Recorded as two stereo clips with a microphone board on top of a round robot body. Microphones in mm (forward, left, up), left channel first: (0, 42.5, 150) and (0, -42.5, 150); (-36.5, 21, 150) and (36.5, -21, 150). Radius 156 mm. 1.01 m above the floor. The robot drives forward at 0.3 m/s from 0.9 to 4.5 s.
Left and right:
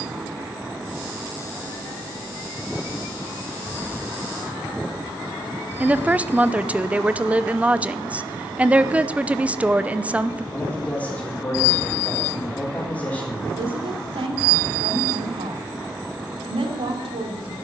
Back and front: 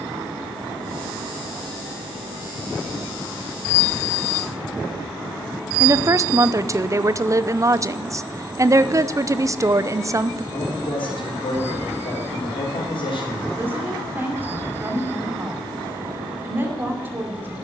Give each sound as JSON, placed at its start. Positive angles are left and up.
{"t": 5.8, "sound": "a woman speaking", "azimuth_deg": -25, "distance_m": 0.9}
{"t": 10.5, "sound": "a man speaking", "azimuth_deg": 160, "distance_m": 4.0}
{"t": 13.5, "sound": "a woman speaking", "azimuth_deg": -100, "distance_m": 3.0}